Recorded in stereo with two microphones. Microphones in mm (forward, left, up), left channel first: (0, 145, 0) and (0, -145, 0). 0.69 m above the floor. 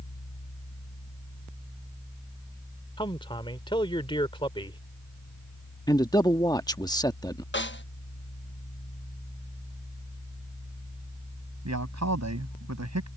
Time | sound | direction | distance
3.0 | a man speaking | 20° left (ahead or behind) | ?
5.9 | a man speaking | 15° left (ahead or behind) | ?
7.5 | a snare drum | 40° left (ahead or behind) | ?
11.7 | a man speaking | 80° right | ?